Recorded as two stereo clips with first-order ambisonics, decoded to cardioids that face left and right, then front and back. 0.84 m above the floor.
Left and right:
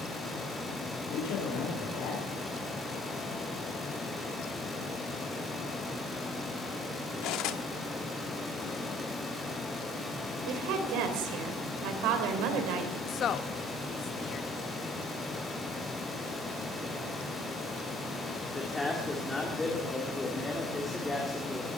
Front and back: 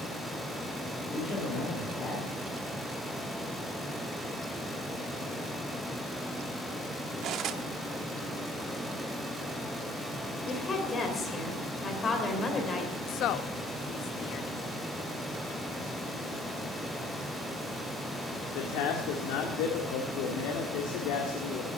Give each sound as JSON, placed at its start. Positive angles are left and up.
{"t": 1.0, "sound": "a man speaking", "azimuth_deg": 65, "distance_m": 3.5}
{"t": 7.2, "sound": "cutlery clinking", "azimuth_deg": 130, "distance_m": 0.9}
{"t": 10.4, "sound": "a woman speaking", "azimuth_deg": -65, "distance_m": 3.0}
{"t": 13.1, "sound": "a woman speaking", "azimuth_deg": 35, "distance_m": 0.7}
{"t": 18.6, "sound": "a man speaking", "azimuth_deg": 10, "distance_m": 2.0}